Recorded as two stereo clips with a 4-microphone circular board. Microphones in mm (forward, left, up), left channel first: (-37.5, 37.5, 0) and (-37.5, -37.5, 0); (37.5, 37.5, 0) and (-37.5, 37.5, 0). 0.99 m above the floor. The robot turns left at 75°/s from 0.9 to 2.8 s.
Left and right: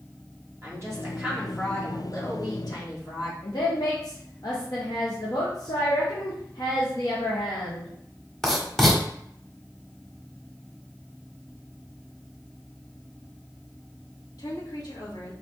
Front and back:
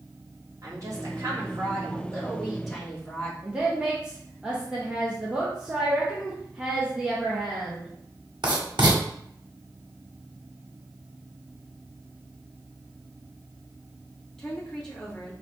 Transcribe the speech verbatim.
I'm just a common frog and a little wee tiny frog. And that makes us that has the vote, so I reckon has the upper hand. Turn the creature over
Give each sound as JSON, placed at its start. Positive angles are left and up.
{"t": 0.6, "sound": "a woman speaking", "azimuth_deg": -140, "distance_m": 1.6}
{"t": 3.4, "sound": "a woman speaking", "azimuth_deg": 105, "distance_m": 0.9}
{"t": 8.4, "sound": "writing", "azimuth_deg": 175, "distance_m": 1.4}
{"t": 14.4, "sound": "a woman speaking", "azimuth_deg": 85, "distance_m": 1.5}